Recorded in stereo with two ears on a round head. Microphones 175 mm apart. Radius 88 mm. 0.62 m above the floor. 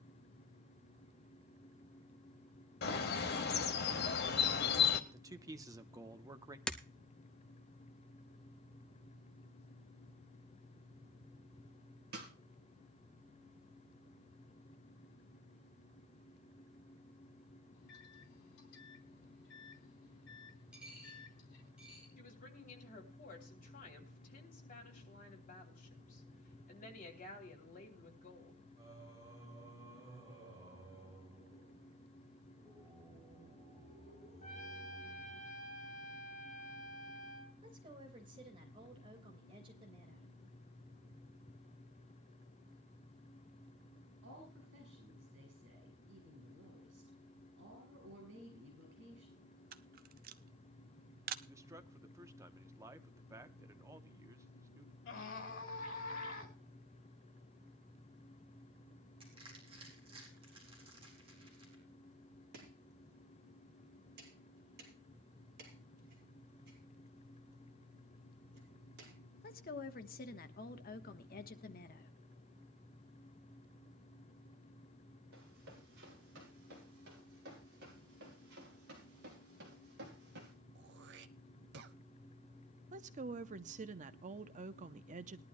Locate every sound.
2.8 s a bird: 55° left (ahead or behind), 1.0 m
5.1 s a man speaking: 20° right (ahead or behind), 0.8 m
6.7 s breaking glass: 5° left (ahead or behind), 0.7 m
12.1 s a snare drum: 55° right (ahead or behind), 3.5 m
17.7 s a microwave: 65° left (ahead or behind), 3.5 m
20.7 s a dropped coin: 5° right (ahead or behind), 6.5 m
22.2 s a woman speaking: 45° left (ahead or behind), 3 m
28.8 s singing: 20° right (ahead or behind), 3.5 m
34.4 s a trumpet: 40° left (ahead or behind), 4 m
37.6 s a woman speaking: 25° right (ahead or behind), 3 m
44.2 s a woman speaking: 65° right (ahead or behind), 6.5 m
49.7 s a camera shutter: 45° right (ahead or behind), 0.6 m
51.4 s a man speaking: 15° right (ahead or behind), 0.8 m
55.0 s a scream: 45° left (ahead or behind), 5 m
59.2 s crushing: 30° right (ahead or behind), 4.5 m
62.5 s chopping: 55° right (ahead or behind), 5.5 m
69.4 s a woman speaking: 45° left (ahead or behind), 1.0 m
75.3 s running footsteps: 55° right (ahead or behind), 7.5 m
80.8 s throat clearing: 55° right (ahead or behind), 0.7 m
82.9 s a woman speaking: 40° right (ahead or behind), 0.6 m